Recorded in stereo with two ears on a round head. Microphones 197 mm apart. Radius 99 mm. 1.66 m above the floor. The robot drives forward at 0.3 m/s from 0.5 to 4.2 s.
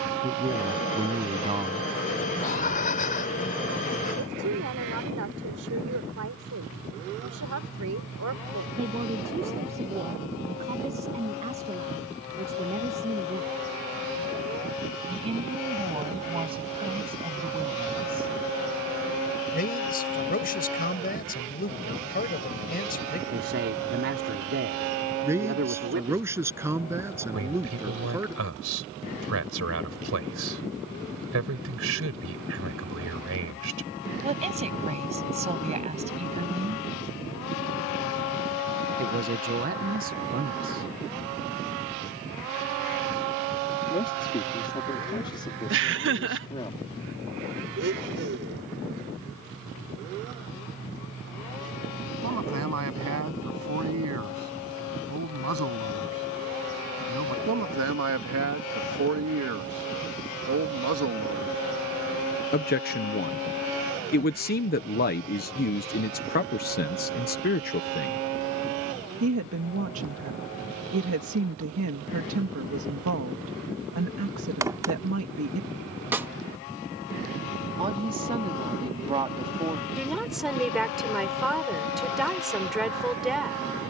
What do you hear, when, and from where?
0.2 s a man speaking: 25° right (ahead or behind)
2.3 s breathing: 40° left (ahead or behind)
4.2 s a woman speaking: 80° right
8.7 s a woman speaking: 30° right (ahead or behind)
15.1 s a woman speaking: 25° right (ahead or behind)
19.5 s a man speaking: 40° left (ahead or behind)
23.3 s a man speaking: 55° right (ahead or behind)
25.2 s a man speaking: 10° right (ahead or behind)
27.3 s a man speaking: 70° right (ahead or behind)
34.2 s a woman speaking: 30° right (ahead or behind)
39.0 s a man speaking: 40° right (ahead or behind)
43.9 s a man speaking: 25° left (ahead or behind)
45.7 s laughter: 60° right (ahead or behind)
47.8 s a blender: 55° right (ahead or behind)
52.2 s a man speaking: 75° right (ahead or behind)
57.5 s a man speaking: 70° right (ahead or behind)
62.5 s a man speaking: 45° left (ahead or behind)
69.2 s a woman speaking: 70° right (ahead or behind)
74.6 s a crack: 15° right (ahead or behind)
76.1 s a snare drum: 10° right (ahead or behind)
77.8 s a woman speaking: 25° right (ahead or behind)
80.0 s a woman speaking: centre (ahead or behind)